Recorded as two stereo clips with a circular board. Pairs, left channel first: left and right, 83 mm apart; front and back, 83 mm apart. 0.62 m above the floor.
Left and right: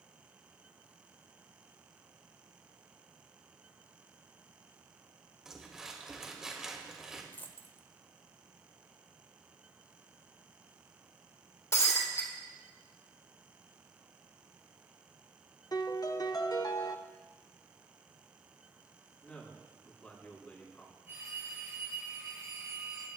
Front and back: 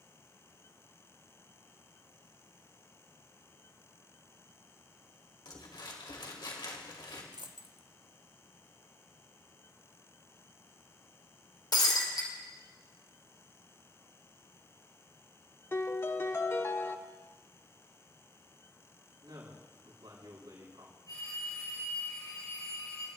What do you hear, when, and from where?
5.5 s crumpling: 10° right, 2.5 m
7.3 s a dropped coin: 155° left, 0.8 m
11.7 s breaking glass: 35° left, 3 m
15.7 s a piano: 55° left, 0.7 m
19.2 s a man speaking: 160° left, 6.5 m
21.1 s a phone ringing: 30° right, 6.5 m